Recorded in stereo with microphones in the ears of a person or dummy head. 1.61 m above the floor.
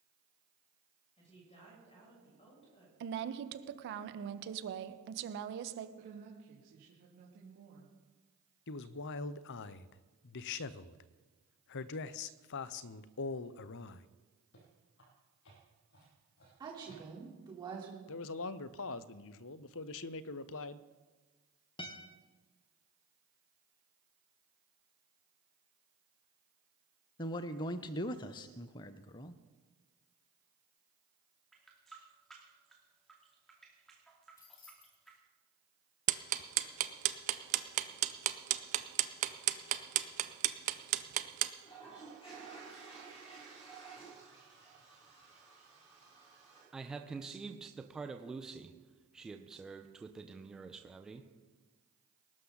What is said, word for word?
And then he took the crown and went his way, and Sir Melias lay. But in that case, he should have nothing more. He was wild-eyed, dishevelled, her dress fastened all awry. Had she been, the wise woman... There was a longer pause than usual before the shoemaker replied, Then what are you going to do with us? Inquired the girl. I have conceived the part of Lucy, she observed with the demurest gravity.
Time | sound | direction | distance
1.2 | a woman speaking | 30° left (ahead or behind) | 6.5 m
3.0 | a woman speaking | 60° right (ahead or behind) | 1.2 m
6.0 | a woman speaking | 55° right (ahead or behind) | 2.5 m
8.7 | a man speaking | 65° left (ahead or behind) | 0.6 m
14.5 | footsteps | 65° left (ahead or behind) | 4 m
16.6 | a woman speaking | 20° right (ahead or behind) | 3.5 m
18.1 | a man speaking | 70° left (ahead or behind) | 0.6 m
21.8 | a guitar | 25° left (ahead or behind) | 1.2 m
27.2 | a man speaking | 25° left (ahead or behind) | 0.5 m
31.5 | a running tap | centre (ahead or behind) | 2.5 m
34.4 | keys jangling | 20° left (ahead or behind) | 1.6 m
36.1 | ticking | 40° right (ahead or behind) | 0.6 m
41.6 | a toilet flushing | 25° left (ahead or behind) | 8.5 m
46.7 | a man speaking | 5° right (ahead or behind) | 0.7 m